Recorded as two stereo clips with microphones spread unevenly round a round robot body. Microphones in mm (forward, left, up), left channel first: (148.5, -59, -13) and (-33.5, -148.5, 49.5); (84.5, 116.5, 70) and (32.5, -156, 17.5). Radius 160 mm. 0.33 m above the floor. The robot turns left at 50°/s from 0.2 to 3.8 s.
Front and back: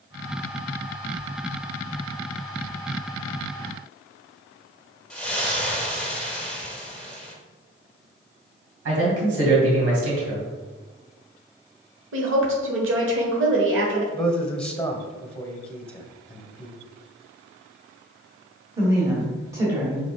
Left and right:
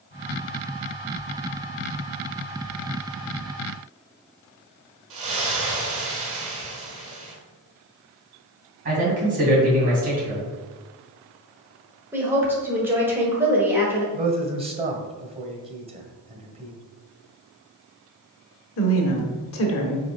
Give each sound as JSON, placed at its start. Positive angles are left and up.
{"t": 5.1, "sound": "a splash", "azimuth_deg": -60, "distance_m": 2.0}
{"t": 8.8, "sound": "a man speaking", "azimuth_deg": -155, "distance_m": 2.5}
{"t": 12.1, "sound": "a woman speaking", "azimuth_deg": -170, "distance_m": 1.2}
{"t": 14.1, "sound": "a man speaking", "azimuth_deg": -45, "distance_m": 1.5}
{"t": 18.8, "sound": "a woman speaking", "azimuth_deg": 115, "distance_m": 1.3}